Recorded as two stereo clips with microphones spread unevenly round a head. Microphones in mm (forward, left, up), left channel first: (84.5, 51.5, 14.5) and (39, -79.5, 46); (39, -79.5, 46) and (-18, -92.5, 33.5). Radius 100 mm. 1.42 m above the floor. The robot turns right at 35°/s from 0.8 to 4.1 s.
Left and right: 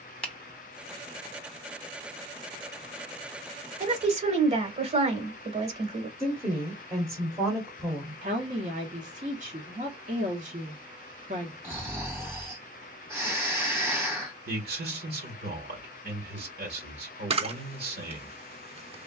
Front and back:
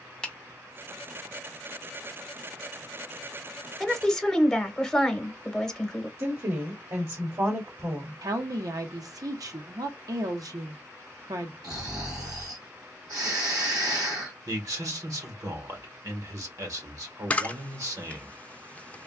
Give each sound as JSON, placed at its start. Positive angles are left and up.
{"t": 0.2, "sound": "a finger snap", "azimuth_deg": -30, "distance_m": 0.6}
{"t": 3.8, "sound": "a woman speaking", "azimuth_deg": -80, "distance_m": 1.2}
{"t": 6.2, "sound": "a woman speaking", "azimuth_deg": 170, "distance_m": 0.9}
{"t": 8.2, "sound": "a woman speaking", "azimuth_deg": -155, "distance_m": 0.8}
{"t": 11.6, "sound": "snoring", "azimuth_deg": 175, "distance_m": 1.0}
{"t": 14.5, "sound": "a man speaking", "azimuth_deg": -140, "distance_m": 1.2}
{"t": 17.3, "sound": "a camera shutter", "azimuth_deg": -60, "distance_m": 0.6}